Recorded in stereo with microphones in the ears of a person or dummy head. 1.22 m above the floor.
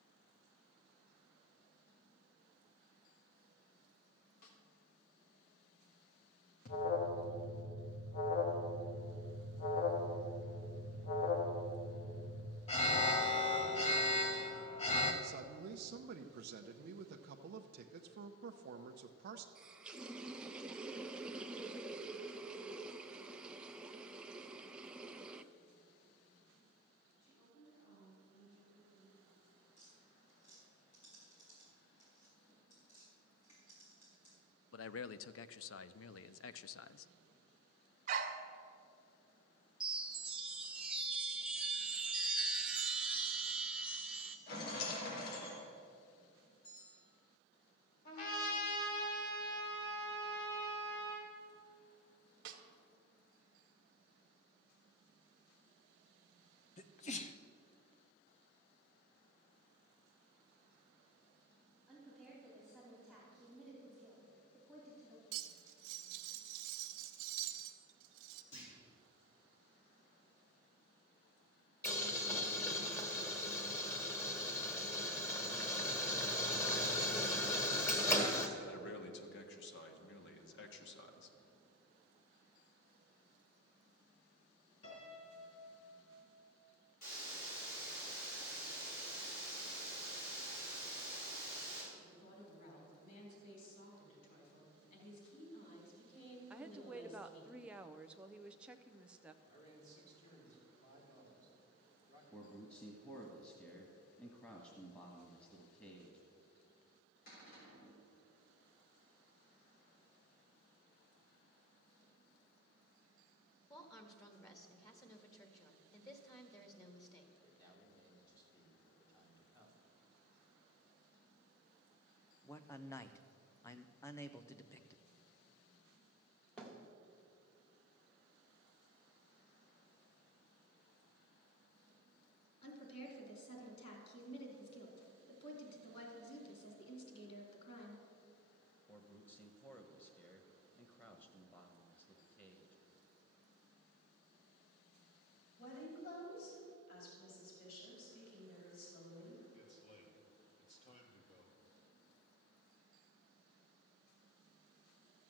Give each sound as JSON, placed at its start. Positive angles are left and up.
{"t": 4.4, "sound": "a snare drum", "side_deg": 60, "distance_m": 2.5}
{"t": 6.7, "sound": "an alarm", "side_deg": 55, "distance_m": 1.2}
{"t": 12.7, "sound": "an alarm", "side_deg": 35, "distance_m": 1.0}
{"t": 15.2, "sound": "a man speaking", "side_deg": -60, "distance_m": 0.7}
{"t": 19.6, "sound": "a running tap", "side_deg": -5, "distance_m": 0.5}
{"t": 27.2, "sound": "a woman speaking", "side_deg": 75, "distance_m": 5.5}
{"t": 29.8, "sound": "tapping", "side_deg": 40, "distance_m": 4.5}
{"t": 34.7, "sound": "a man speaking", "side_deg": 75, "distance_m": 0.5}
{"t": 38.1, "sound": "a dog barking", "side_deg": -45, "distance_m": 1.2}
{"t": 39.8, "sound": "a chime", "side_deg": -5, "distance_m": 0.8}
{"t": 44.5, "sound": "a rattle", "side_deg": 60, "distance_m": 4.5}
{"t": 46.6, "sound": "a bell", "side_deg": 60, "distance_m": 3.0}
{"t": 48.0, "sound": "a trumpet", "side_deg": 60, "distance_m": 4.0}
{"t": 52.5, "sound": "a snare drum", "side_deg": -65, "distance_m": 1.4}
{"t": 56.8, "sound": "a sneeze", "side_deg": 35, "distance_m": 0.7}
{"t": 61.9, "sound": "a woman speaking", "side_deg": 10, "distance_m": 3.5}
{"t": 65.3, "sound": "cutlery clinking", "side_deg": -75, "distance_m": 1.2}
{"t": 68.5, "sound": "a clunk", "side_deg": 70, "distance_m": 3.5}
{"t": 71.8, "sound": "boiling", "side_deg": 15, "distance_m": 1.5}
{"t": 78.6, "sound": "a man speaking", "side_deg": 70, "distance_m": 1.6}
{"t": 84.8, "sound": "a piano", "side_deg": 40, "distance_m": 3.5}
{"t": 87.0, "sound": "a hiss", "side_deg": 55, "distance_m": 6.0}
{"t": 91.9, "sound": "a woman speaking", "side_deg": 50, "distance_m": 4.5}
{"t": 96.5, "sound": "a woman speaking", "side_deg": -5, "distance_m": 0.5}
{"t": 99.4, "sound": "a man speaking", "side_deg": 40, "distance_m": 3.0}
{"t": 102.3, "sound": "a man speaking", "side_deg": 10, "distance_m": 1.5}
{"t": 107.3, "sound": "a cupboard door", "side_deg": 60, "distance_m": 4.5}
{"t": 113.7, "sound": "a woman speaking", "side_deg": 20, "distance_m": 1.4}
{"t": 117.4, "sound": "a man speaking", "side_deg": 20, "distance_m": 3.0}
{"t": 122.4, "sound": "a man speaking", "side_deg": 15, "distance_m": 0.5}
{"t": 126.6, "sound": "a thud", "side_deg": 5, "distance_m": 1.9}
{"t": 132.6, "sound": "a woman speaking", "side_deg": 40, "distance_m": 3.0}
{"t": 138.9, "sound": "a man speaking", "side_deg": 10, "distance_m": 1.5}
{"t": 145.6, "sound": "a woman speaking", "side_deg": 55, "distance_m": 5.5}
{"t": 149.5, "sound": "a man speaking", "side_deg": 40, "distance_m": 2.0}